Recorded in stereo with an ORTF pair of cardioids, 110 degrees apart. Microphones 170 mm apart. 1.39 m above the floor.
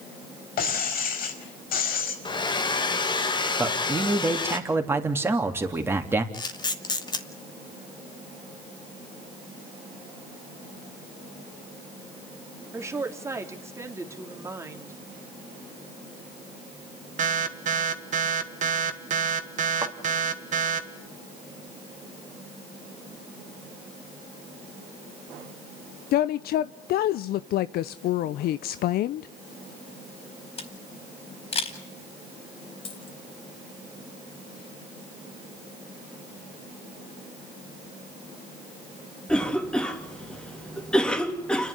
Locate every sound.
0.6 s breaking glass: 60° left, 5 m
2.2 s a hair dryer: 25° left, 2.0 m
3.6 s a man speaking: 15° right, 3.5 m
6.3 s a camera shutter: 25° left, 2.5 m
12.7 s a woman speaking: 15° right, 3 m
17.2 s an alarm: 50° right, 2.5 m
19.8 s a thud: 20° right, 3.5 m
26.1 s a woman speaking: 65° left, 0.6 m
30.6 s a camera shutter: 35° left, 4 m
32.9 s a dropped coin: 35° left, 3 m
39.3 s a cough: 5° left, 3 m